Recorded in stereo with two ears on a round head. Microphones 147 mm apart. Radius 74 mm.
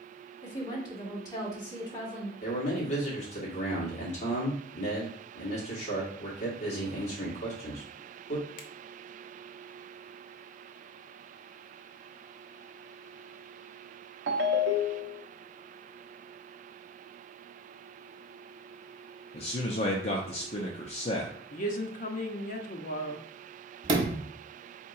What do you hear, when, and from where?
0.4 s a woman speaking: 25° left (ahead or behind), 1.9 m
2.4 s a man speaking: 45° left (ahead or behind), 1.6 m
8.6 s a finger snap: 60° left (ahead or behind), 0.6 m
14.3 s a ringtone: 75° right (ahead or behind), 0.5 m
19.3 s a man speaking: 40° left (ahead or behind), 0.6 m
21.5 s a woman speaking: 50° left (ahead or behind), 0.7 m
23.8 s a sliding door: 30° right (ahead or behind), 0.9 m